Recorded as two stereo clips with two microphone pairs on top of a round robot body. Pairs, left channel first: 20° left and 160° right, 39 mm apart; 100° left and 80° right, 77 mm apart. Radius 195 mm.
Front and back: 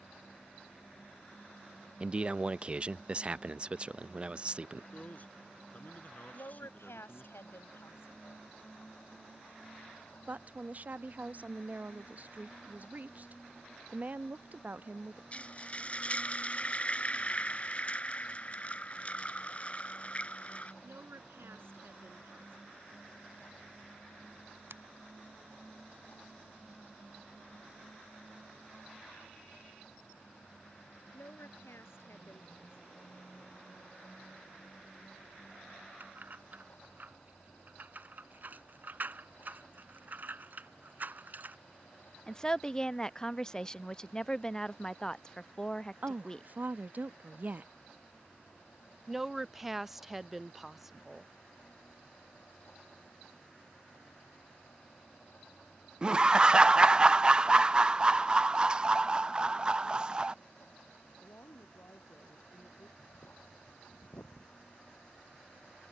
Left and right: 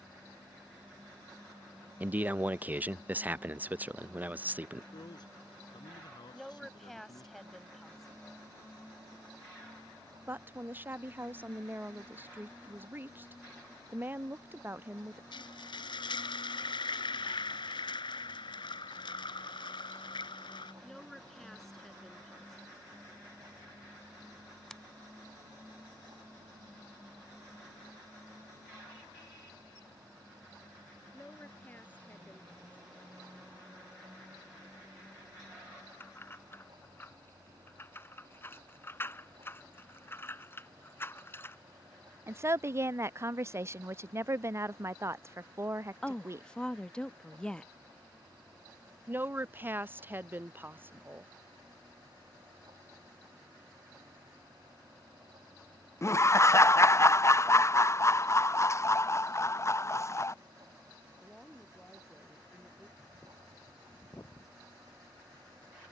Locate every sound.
2.0 s a man speaking: 120° right
4.9 s a man speaking: 70° left
6.3 s a woman speaking: 10° left
10.3 s a woman speaking: 130° right
15.3 s frying: 80° left
20.8 s a woman speaking: 175° right
24.7 s a finger snap: 175° right
31.1 s a woman speaking: 30° left
36.0 s keys jangling: 160° left
42.3 s a woman speaking: 45° right
46.0 s a woman speaking: straight behind
49.1 s a woman speaking: 80° right
56.0 s laughter: 145° left
61.2 s a woman speaking: 5° left
63.0 s breathing: 40° left